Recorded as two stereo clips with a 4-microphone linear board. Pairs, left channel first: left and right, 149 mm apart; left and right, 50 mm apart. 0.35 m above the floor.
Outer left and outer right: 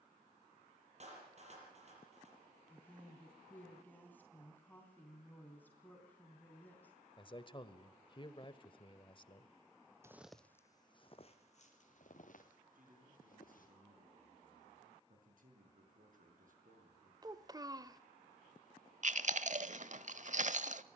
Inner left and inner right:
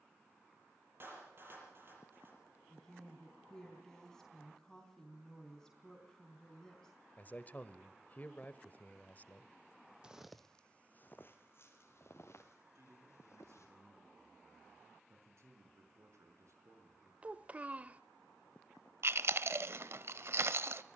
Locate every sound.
1.0 s a clap: 50° right (ahead or behind), 7 m
2.7 s a woman speaking: 10° left (ahead or behind), 3.5 m
7.2 s a man speaking: 35° left (ahead or behind), 1.1 m
10.0 s footsteps: 20° right (ahead or behind), 1.0 m; by 13.7 s 65° left (ahead or behind), 4.5 m
12.8 s a man speaking: 65° right (ahead or behind), 5.5 m
17.2 s a child speaking: 25° right (ahead or behind), 0.7 m
19.0 s chewing: 55° right (ahead or behind), 0.8 m